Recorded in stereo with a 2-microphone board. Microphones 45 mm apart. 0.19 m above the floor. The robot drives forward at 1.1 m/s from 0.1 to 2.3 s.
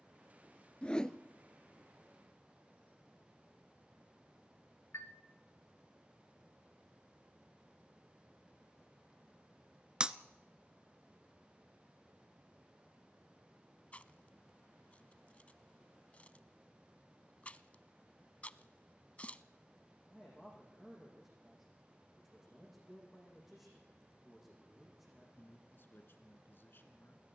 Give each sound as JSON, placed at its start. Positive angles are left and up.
{"t": 0.8, "sound": "a whoosh", "side_deg": 25, "distance_m": 0.5}
{"t": 4.9, "sound": "a chime", "side_deg": 55, "distance_m": 0.6}
{"t": 10.0, "sound": "breaking glass", "side_deg": -20, "distance_m": 0.6}
{"t": 13.9, "sound": "chewing", "side_deg": 30, "distance_m": 0.6}
{"t": 20.1, "sound": "a man speaking", "side_deg": -5, "distance_m": 7.0}
{"t": 25.4, "sound": "a man speaking", "side_deg": 55, "distance_m": 1.9}